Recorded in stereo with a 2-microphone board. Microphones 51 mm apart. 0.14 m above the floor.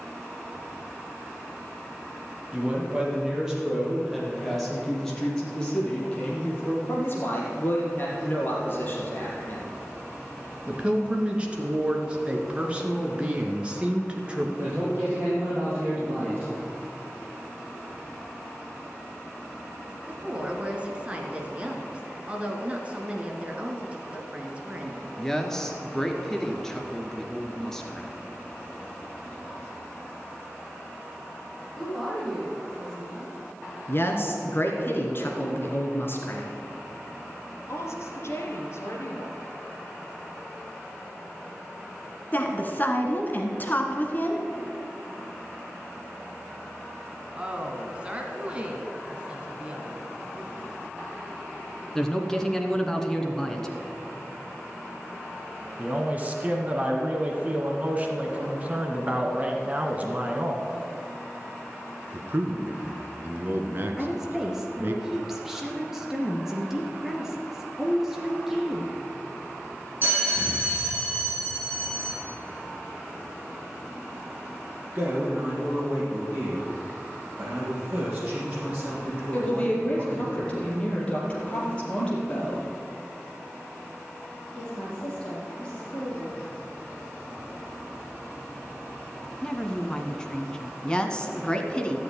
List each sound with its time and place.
2.5 s a man speaking: 25° right (ahead or behind), 4 m; by 6.8 s 25° left (ahead or behind), 4.5 m
6.9 s a man speaking: 35° left (ahead or behind), 4 m
10.7 s a woman speaking: 20° right (ahead or behind), 1.9 m
14.6 s a man speaking: 35° right (ahead or behind), 5 m
20.1 s a woman speaking: 25° right (ahead or behind), 2 m
25.2 s a woman speaking: 10° left (ahead or behind), 1.9 m
31.8 s a woman speaking: centre (ahead or behind), 5 m
33.9 s a woman speaking: 45° left (ahead or behind), 2.5 m
37.7 s a woman speaking: 55° left (ahead or behind), 2.5 m
42.3 s a woman speaking: 35° left (ahead or behind), 1.3 m
47.4 s a woman speaking: 20° right (ahead or behind), 1.7 m
52.0 s a man speaking: 10° left (ahead or behind), 1.2 m
55.8 s a man speaking: 30° right (ahead or behind), 1.8 m
62.1 s a man speaking: 40° right (ahead or behind), 1.6 m
64.0 s a woman speaking: 10° right (ahead or behind), 2.5 m
70.0 s a bell: 45° right (ahead or behind), 4 m
75.0 s a man speaking: 30° right (ahead or behind), 5 m
79.3 s a woman speaking: 20° left (ahead or behind), 4.5 m
84.5 s a woman speaking: 20° left (ahead or behind), 5.5 m
89.4 s a woman speaking: 15° left (ahead or behind), 1.0 m
90.8 s a woman speaking: 15° left (ahead or behind), 1.2 m